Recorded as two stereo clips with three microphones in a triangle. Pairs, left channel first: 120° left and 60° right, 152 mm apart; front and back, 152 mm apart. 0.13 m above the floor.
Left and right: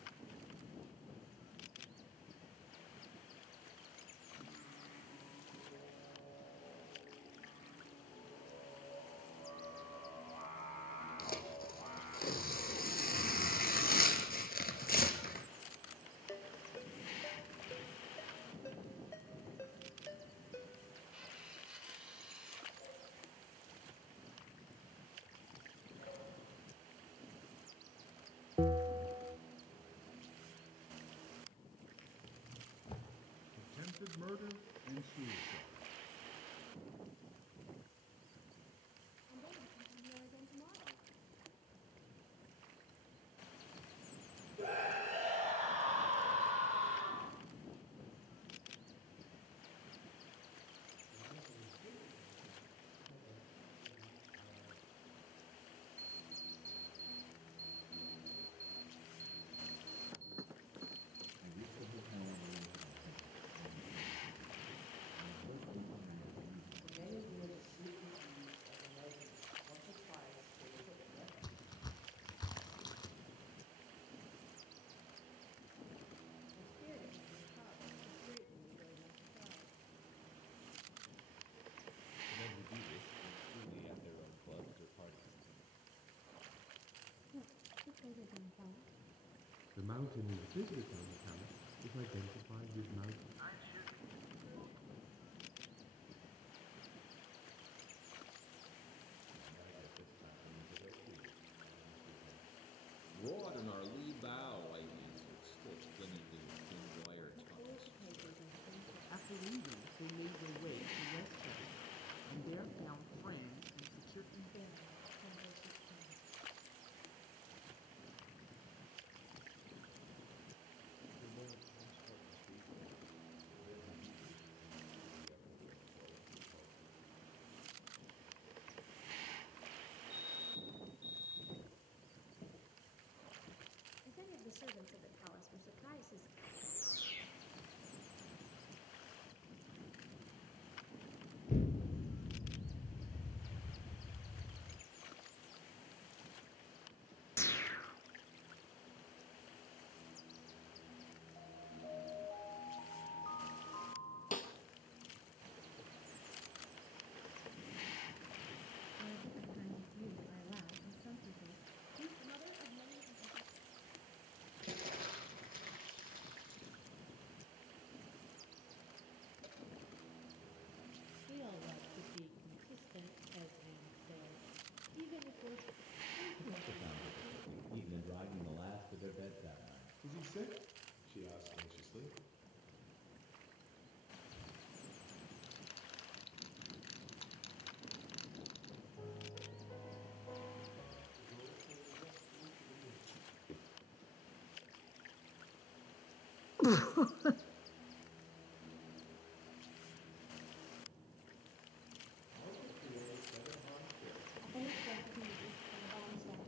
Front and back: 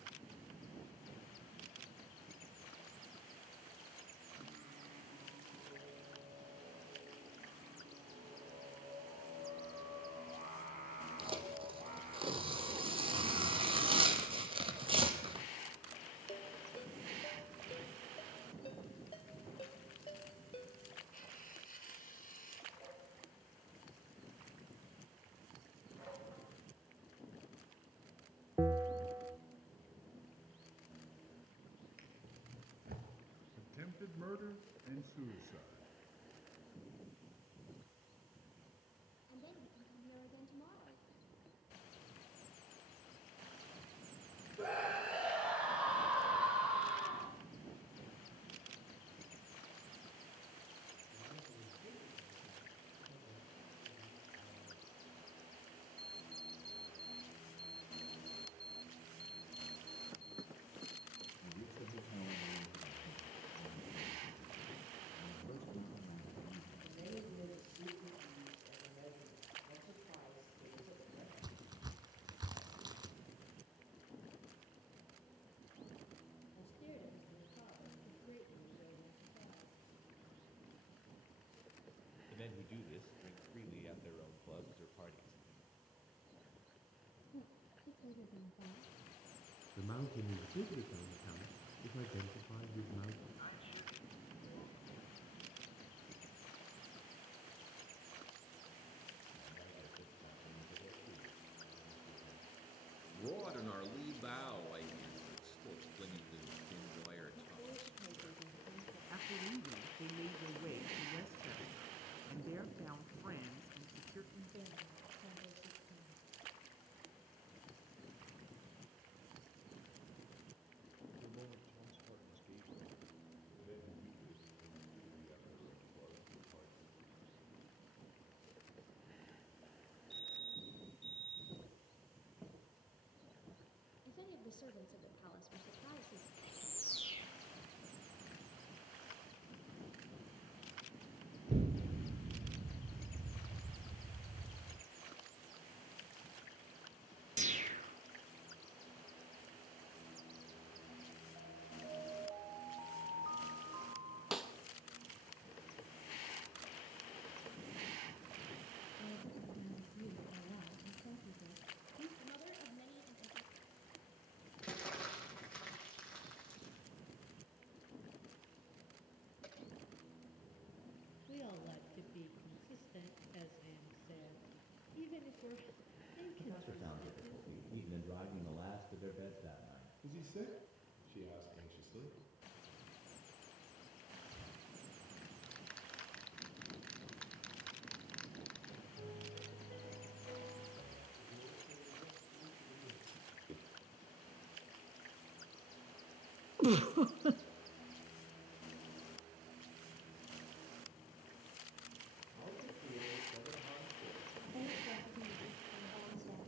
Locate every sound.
4.3 s singing: 160° left, 4.5 m
11.2 s tearing paper: 125° left, 2 m
16.3 s a ringtone: 50° left, 2 m
21.1 s cutlery clinking: 25° left, 3 m
22.7 s dishes clattering: 105° left, 7 m
28.6 s a bell: 115° right, 0.6 m
32.0 s a drawer: 175° left, 3 m
33.6 s a man speaking: 115° right, 2 m
39.3 s a woman speaking: 60° left, 2.5 m
44.6 s a scream: 95° right, 5.5 m
51.1 s a man speaking: 140° left, 6 m
56.0 s an alarm clock: 125° right, 0.6 m
61.4 s a man speaking: 45° right, 7.5 m
66.8 s a woman speaking: 155° right, 8.5 m
71.4 s a crack: 150° left, 1.2 m
76.5 s a woman speaking: 40° left, 2 m
82.3 s a man speaking: 85° left, 2.5 m
87.3 s a woman speaking: 25° left, 3 m
89.8 s a man speaking: 30° right, 1.8 m
93.4 s a man speaking: 20° right, 1.7 m
99.4 s a man speaking: 45° right, 5.5 m
103.1 s a man speaking: 85° left, 2.5 m
107.3 s a woman speaking: 80° left, 3 m
109.1 s a woman speaking: 125° left, 1.4 m
114.3 s a woman speaking: 140° left, 5.5 m
121.2 s a man speaking: 145° left, 2.5 m
123.6 s a man speaking: 90° right, 4.5 m
130.1 s a fire alarm: 85° right, 4 m
131.5 s footsteps: 100° left, 9.5 m; by 133.6 s 90° left, 8.5 m
134.1 s a woman speaking: 50° left, 2 m
136.4 s a bird: 45° left, 2 m
141.5 s an explosion: 140° left, 0.6 m
147.4 s a whoosh: 170° right, 1.2 m
151.4 s an alarm: 145° left, 2 m
154.3 s a snare drum: 95° left, 1.8 m
159.0 s a woman speaking: 45° left, 2.5 m
162.2 s a woman speaking: 20° right, 2.5 m
164.6 s crumpling: 85° right, 7.5 m
171.3 s a woman speaking: 20° right, 2.5 m
176.4 s a man speaking: 115° right, 2.5 m
180.0 s a man speaking: 155° right, 4.5 m
184.3 s ticking: 80° left, 0.8 m
189.0 s a piano: 175° right, 5 m
191.2 s a man speaking: straight behind, 7 m
193.1 s a clunk: 140° left, 1.6 m
196.6 s a giggle: straight behind, 0.5 m
202.3 s a man speaking: 135° left, 7.5 m
204.4 s a woman speaking: 145° right, 5.5 m